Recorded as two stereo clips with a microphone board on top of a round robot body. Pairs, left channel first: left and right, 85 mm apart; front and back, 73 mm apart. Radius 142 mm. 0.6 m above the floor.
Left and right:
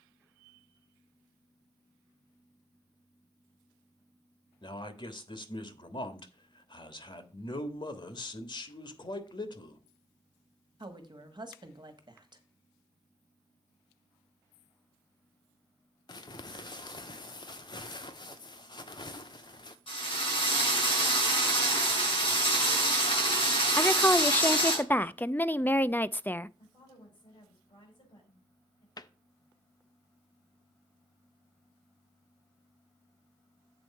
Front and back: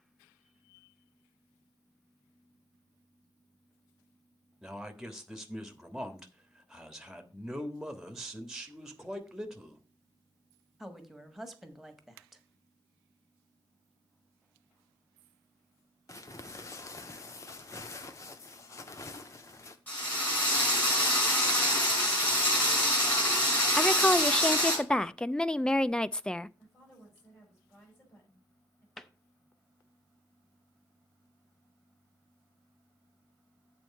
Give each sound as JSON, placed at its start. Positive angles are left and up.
{"t": 4.6, "sound": "a man speaking", "azimuth_deg": 95, "distance_m": 1.5}
{"t": 10.8, "sound": "a woman speaking", "azimuth_deg": -95, "distance_m": 1.6}
{"t": 16.1, "sound": "crumpling", "azimuth_deg": 50, "distance_m": 0.6}
{"t": 19.9, "sound": "a drill", "azimuth_deg": 65, "distance_m": 5.0}
{"t": 23.8, "sound": "a woman speaking", "azimuth_deg": 60, "distance_m": 0.5}
{"t": 26.6, "sound": "a woman speaking", "azimuth_deg": 60, "distance_m": 6.0}
{"t": 29.0, "sound": "a cupboard door", "azimuth_deg": 85, "distance_m": 0.8}